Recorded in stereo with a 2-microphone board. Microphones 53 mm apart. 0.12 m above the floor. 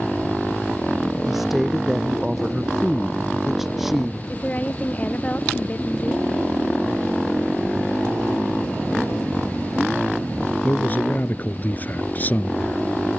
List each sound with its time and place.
1.2 s a woman speaking: 5° right (ahead or behind)
4.3 s a woman speaking: 30° left (ahead or behind)
10.6 s a man speaking: 40° left (ahead or behind)